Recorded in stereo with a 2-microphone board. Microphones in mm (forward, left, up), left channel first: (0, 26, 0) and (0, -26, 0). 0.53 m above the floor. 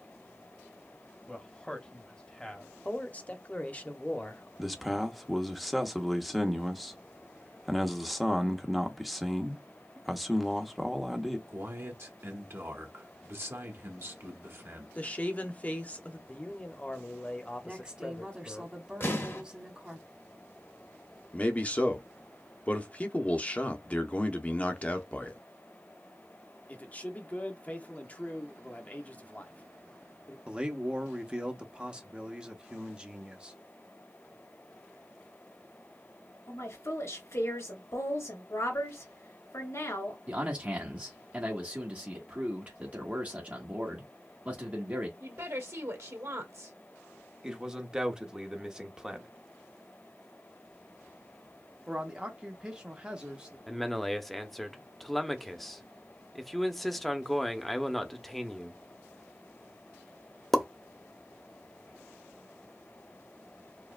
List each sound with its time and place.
1.3 s a man speaking: 20° left (ahead or behind), 0.9 m
2.9 s a man speaking: 30° left (ahead or behind), 0.7 m
4.6 s a man speaking: centre (ahead or behind), 0.7 m
11.5 s a man speaking: 50° right (ahead or behind), 1.3 m
14.9 s a woman speaking: 30° left (ahead or behind), 0.7 m
16.3 s a man speaking: 25° left (ahead or behind), 0.8 m
17.6 s a woman speaking: 15° right (ahead or behind), 1.3 m
19.0 s an explosion: 55° left (ahead or behind), 1.4 m
21.3 s a man speaking: 30° left (ahead or behind), 0.7 m
26.7 s a man speaking: 30° left (ahead or behind), 0.8 m
30.5 s a man speaking: 15° right (ahead or behind), 0.7 m
36.5 s a woman speaking: 70° left (ahead or behind), 2.5 m
40.3 s a man speaking: 25° right (ahead or behind), 1.3 m
45.2 s a woman speaking: 65° right (ahead or behind), 2 m
47.4 s a man speaking: 15° right (ahead or behind), 0.8 m
51.9 s a man speaking: 15° right (ahead or behind), 0.7 m
53.7 s a man speaking: 5° left (ahead or behind), 0.6 m
60.5 s a pop: 5° left (ahead or behind), 0.7 m